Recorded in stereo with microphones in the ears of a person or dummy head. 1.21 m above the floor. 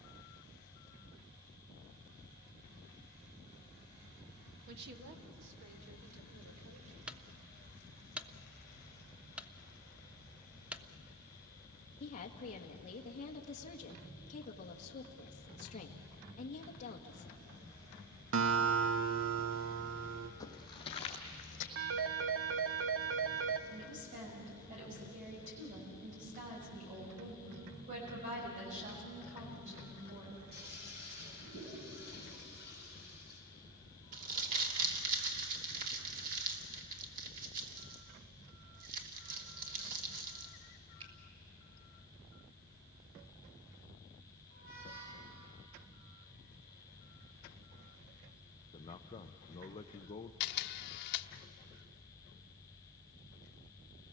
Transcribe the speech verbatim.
When she left the stranger, he took another picture. He had, preeminently, the hand of the surgeon, capable of swiftness and strength, and yet of delicacy. And it was found that it was the fairy Tula, in disguise the old woman, who had provided that sheltering cottage in the fort. Tanaka, no let you go.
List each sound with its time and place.
4.7 s a woman speaking: 50° right (ahead or behind), 1.9 m; by 7.0 s 85° right, 5 m
7.1 s a clunk: 10° right (ahead or behind), 0.8 m
12.0 s a woman speaking: 35° left (ahead or behind), 1.7 m
18.3 s a guitar: 70° right (ahead or behind), 0.9 m
20.4 s footsteps: 20° left (ahead or behind), 2.5 m; by 21.6 s 45° left (ahead or behind), 2.5 m
21.8 s a phone ringing: 65° right (ahead or behind), 1.1 m
23.7 s a woman speaking: 40° right (ahead or behind), 5.5 m
30.5 s a toilet flushing: 55° right (ahead or behind), 8 m
34.1 s crumpling: 45° right (ahead or behind), 2.5 m
41.0 s a finger snap: 30° right (ahead or behind), 3 m
44.5 s a squeak: 55° right (ahead or behind), 8.5 m
48.7 s a man speaking: 30° left (ahead or behind), 0.6 m
50.4 s a camera shutter: 60° left (ahead or behind), 1.0 m